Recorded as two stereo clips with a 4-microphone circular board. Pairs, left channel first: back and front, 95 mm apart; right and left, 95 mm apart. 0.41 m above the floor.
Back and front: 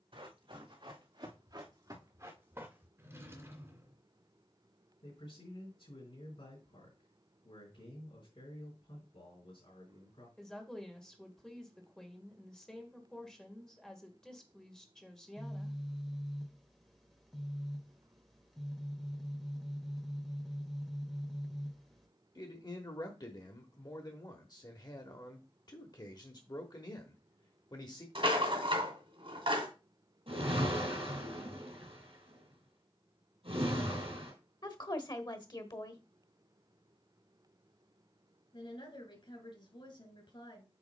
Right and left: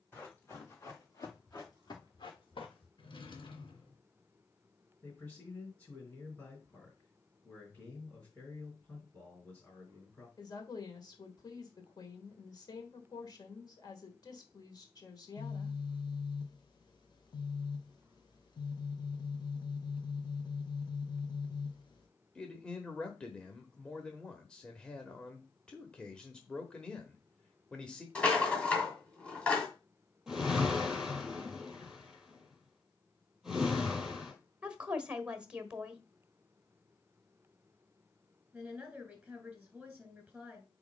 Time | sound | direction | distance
0.1 | running footsteps | 25° right | 3.5 m
3.0 | a drawer | 60° right | 2.5 m
5.0 | a man speaking | 160° right | 4.5 m
10.4 | a woman speaking | 100° right | 1.8 m
15.4 | a phone buzzing | 90° right | 1.2 m
22.4 | a man speaking | 165° right | 1.1 m
28.1 | a rattle | 15° right | 1.9 m
30.3 | a whoosh | 5° left | 3.5 m
34.6 | a woman speaking | 165° left | 1.3 m
38.5 | a woman speaking | 165° left | 3 m